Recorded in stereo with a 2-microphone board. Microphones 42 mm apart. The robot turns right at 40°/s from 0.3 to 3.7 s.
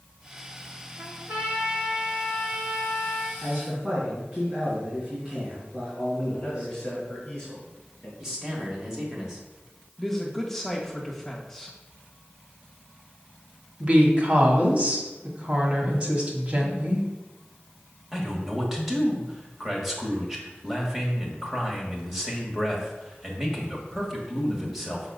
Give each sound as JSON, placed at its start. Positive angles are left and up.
{"t": 1.0, "sound": "a trumpet", "azimuth_deg": -60, "distance_m": 2.5}
{"t": 3.4, "sound": "a man speaking", "side_deg": -20, "distance_m": 2.5}
{"t": 6.3, "sound": "a man speaking", "side_deg": 20, "distance_m": 3.0}
{"t": 8.2, "sound": "a man speaking", "side_deg": -10, "distance_m": 1.7}
{"t": 10.0, "sound": "a man speaking", "side_deg": 10, "distance_m": 1.7}
{"t": 13.8, "sound": "a woman speaking", "side_deg": -25, "distance_m": 1.7}
{"t": 18.1, "sound": "a man speaking", "side_deg": -5, "distance_m": 1.6}